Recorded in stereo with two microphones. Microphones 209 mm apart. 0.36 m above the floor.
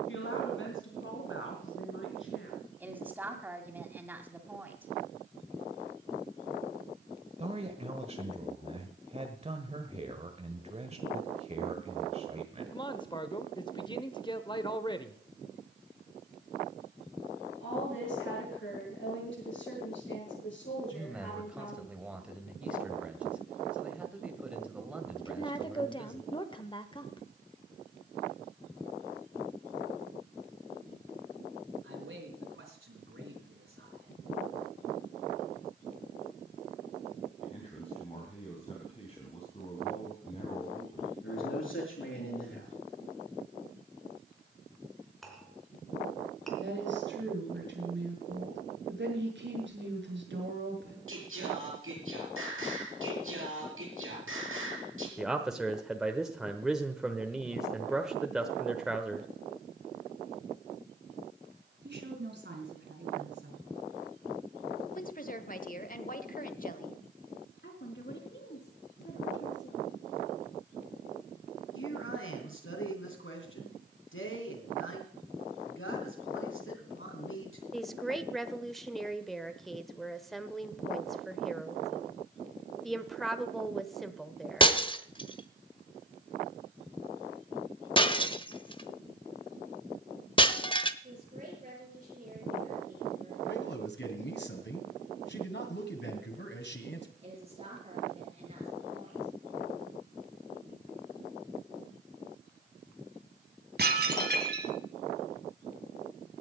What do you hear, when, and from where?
0.1 s a woman speaking: 70° left (ahead or behind), 2.5 m; by 2.6 s 65° left (ahead or behind), 4.5 m
2.8 s a woman speaking: 10° right (ahead or behind), 1.9 m
7.4 s a man speaking: 30° right (ahead or behind), 1.3 m
12.7 s a man speaking: 20° left (ahead or behind), 0.9 m
17.6 s a woman speaking: 65° left (ahead or behind), 8 m
20.9 s a man speaking: 5° right (ahead or behind), 2 m
25.2 s a woman speaking: 25° left (ahead or behind), 0.9 m
31.8 s a man speaking: 75° right (ahead or behind), 3.5 m
37.4 s a man speaking: 30° left (ahead or behind), 2.5 m
41.2 s a man speaking: 75° left (ahead or behind), 7 m
45.2 s a clink: centre (ahead or behind), 3.5 m
46.6 s a woman speaking: 60° right (ahead or behind), 6.5 m
51.1 s singing: 80° right, 6.5 m
55.2 s a man speaking: 5° right (ahead or behind), 1.0 m
61.8 s a woman speaking: 55° right (ahead or behind), 4 m
65.0 s a woman speaking: 40° left (ahead or behind), 1.0 m
67.6 s a woman speaking: 55° left (ahead or behind), 3.5 m
71.7 s a man speaking: 70° left (ahead or behind), 3 m
77.7 s a woman speaking: centre (ahead or behind), 0.9 m
84.6 s breaking glass: 25° left (ahead or behind), 0.7 m
91.0 s a woman speaking: 35° right (ahead or behind), 9 m
93.5 s a man speaking: 55° left (ahead or behind), 2 m
97.2 s a woman speaking: 30° right (ahead or behind), 8 m
103.8 s dishes clattering: 50° right (ahead or behind), 1.7 m